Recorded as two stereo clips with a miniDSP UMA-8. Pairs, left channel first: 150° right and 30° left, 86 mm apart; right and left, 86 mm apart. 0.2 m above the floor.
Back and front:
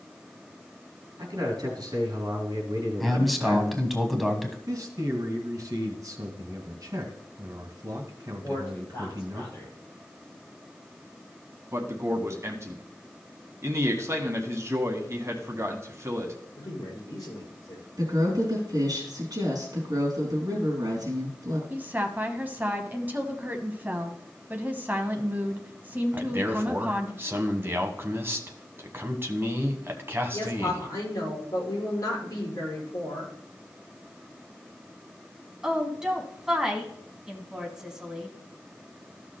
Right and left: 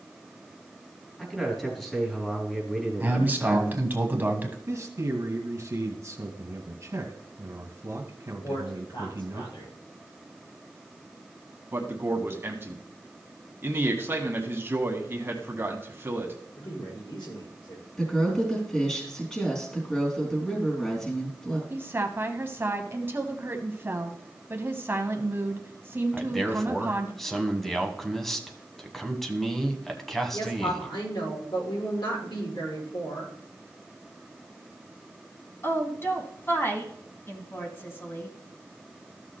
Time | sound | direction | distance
1.2 | a man speaking | 5° right | 3.5 m
3.0 | a man speaking | 120° left | 1.2 m
4.7 | a man speaking | 50° left | 1.9 m
8.4 | a man speaking | 95° right | 6 m
11.7 | a man speaking | 50° left | 1.5 m
16.6 | a man speaking | 110° right | 5.5 m
18.0 | a woman speaking | 10° right | 4 m
21.7 | a woman speaking | 70° left | 1.0 m
26.1 | a man speaking | 5° right | 1.2 m
30.3 | a woman speaking | 105° right | 6 m
35.6 | a woman speaking | 50° right | 1.9 m